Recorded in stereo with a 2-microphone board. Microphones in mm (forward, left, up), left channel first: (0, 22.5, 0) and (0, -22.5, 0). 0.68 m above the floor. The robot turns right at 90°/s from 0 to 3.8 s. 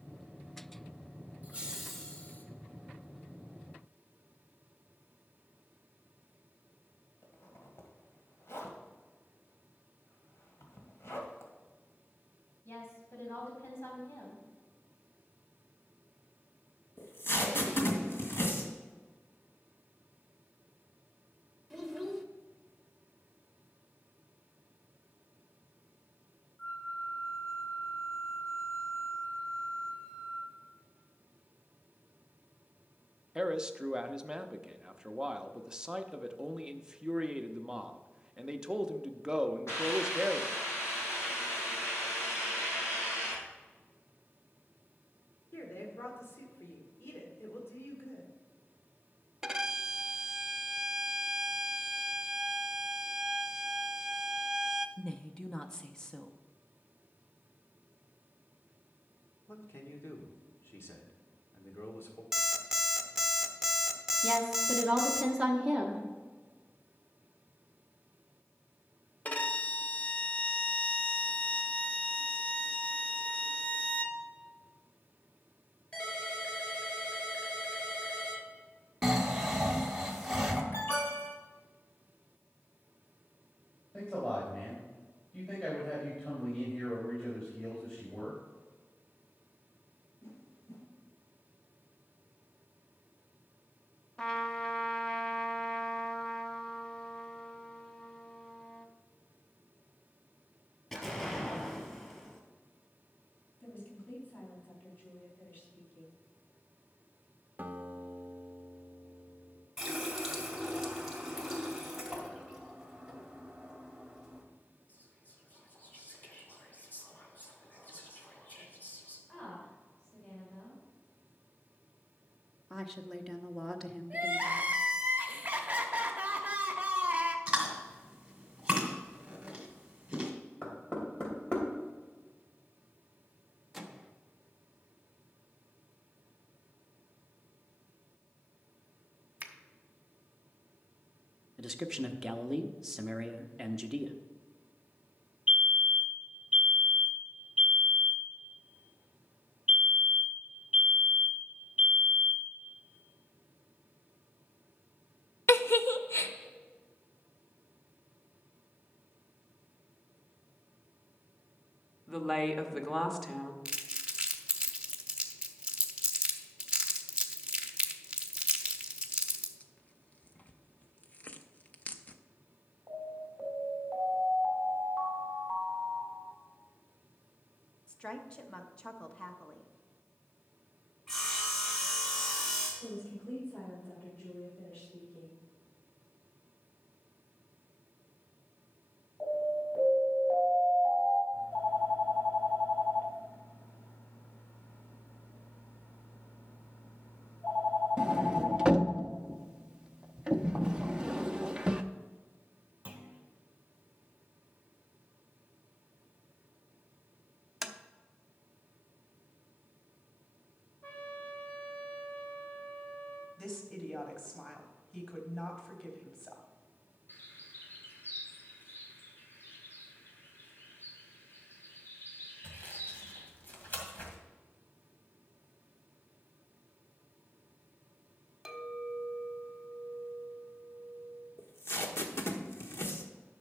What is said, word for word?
Yes, but it all depends on him. Harris drew out his map again after a while, but the sight of it only infuriated the mob, and they told him to go and throw his hair away. Here, they brought the soup for you. Eat it. It will do you good. Nay, do not say so. What can you do? She said, and the girl was full. Yes, but it all depends on him. Thanks a lot, man. Do you think I would have you tumbling in here over each other's heels as she were? There was complete silence after Julia finished speaking. Ah, said Annabelle. I should lay down the law to him again. A description of Galilee, Samaria, and Judea. The Lay of the Glass Town. Striped Chipmunk chuckled happily. There was complete silence after Julia finished speaking. This idiotic smile. He could not forgive himself.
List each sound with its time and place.
1.4 s laughter: 40° right, 2.0 m; by 2.5 s 50° left, 2.0 m
7.2 s a zipper: 75° left (ahead or behind), 1.8 m
12.7 s a woman speaking: 65° left (ahead or behind), 3.5 m
17.0 s tape being pulled: 60° left (ahead or behind), 2.5 m
21.7 s a child speaking: centre (ahead or behind), 1.4 m
26.6 s a flute: 80° left, 3 m
33.4 s a man speaking: 15° right (ahead or behind), 0.6 m
39.7 s a hiss: 85° left, 4.5 m
45.5 s a woman speaking: 65° left (ahead or behind), 1.9 m
49.4 s a violin: 15° right (ahead or behind), 0.5 m
55.0 s a woman speaking: 15° left (ahead or behind), 0.6 m
59.5 s a man speaking: 65° left (ahead or behind), 1.6 m
62.3 s an alarm clock: 10° right (ahead or behind), 0.8 m
64.2 s a woman speaking: 5° right (ahead or behind), 1.4 m
69.2 s a violin: 35° left (ahead or behind), 0.7 m
75.9 s a ringtone: 30° left (ahead or behind), 4.5 m
79.0 s snoring: 5° right (ahead or behind), 1.6 m
80.7 s an alarm: 60° left (ahead or behind), 3 m
83.9 s a man speaking: 25° left (ahead or behind), 3.5 m
90.2 s a whoosh: 80° left, 3.5 m
94.2 s a trumpet: 15° left (ahead or behind), 0.8 m
100.9 s an explosion: 10° left (ahead or behind), 3 m
103.6 s a woman speaking: 50° left (ahead or behind), 4 m
107.6 s a guitar: 40° right (ahead or behind), 0.8 m
109.8 s a running tap: 5° right (ahead or behind), 2.5 m
114.9 s whispering: 40° left (ahead or behind), 2.5 m
119.3 s a woman speaking: 15° left (ahead or behind), 3.5 m
122.7 s a woman speaking: centre (ahead or behind), 0.8 m
124.1 s crying: 30° right (ahead or behind), 1.3 m
127.5 s chewing: 20° right (ahead or behind), 2 m
130.6 s knocking: 30° left (ahead or behind), 2.5 m
133.7 s a microwave: centre (ahead or behind), 1.0 m
139.4 s a finger snap: 40° right (ahead or behind), 1.1 m
141.6 s a man speaking: 10° right (ahead or behind), 0.7 m
145.5 s a fire alarm: 20° right (ahead or behind), 3 m
155.5 s a giggle: 70° left (ahead or behind), 0.6 m
162.1 s a woman speaking: centre (ahead or behind), 1.1 m
163.7 s crumpling: 25° right (ahead or behind), 1.0 m
169.6 s tearing paper: 35° left (ahead or behind), 0.6 m
172.9 s an alarm: centre (ahead or behind), 3.5 m
177.9 s a woman speaking: 25° left (ahead or behind), 1.0 m
181.1 s sawing: 15° left (ahead or behind), 3.5 m
182.8 s a woman speaking: 45° left (ahead or behind), 3 m
189.2 s an alarm: 20° left (ahead or behind), 4.5 m
191.3 s a phone ringing: 50° left (ahead or behind), 1.2 m
198.0 s a sliding door: 20° right (ahead or behind), 0.5 m
202.8 s a clunk: 30° right (ahead or behind), 1.5 m
207.6 s tapping: 10° right (ahead or behind), 0.6 m
210.8 s a trumpet: 35° left (ahead or behind), 1.4 m
213.4 s a woman speaking: 15° left (ahead or behind), 3 m
217.1 s a bird: 55° left (ahead or behind), 1.9 m
222.4 s sawing: 40° left (ahead or behind), 2 m
228.4 s a clink: 5° right (ahead or behind), 1.4 m
231.4 s tape being pulled: 65° left (ahead or behind), 1.2 m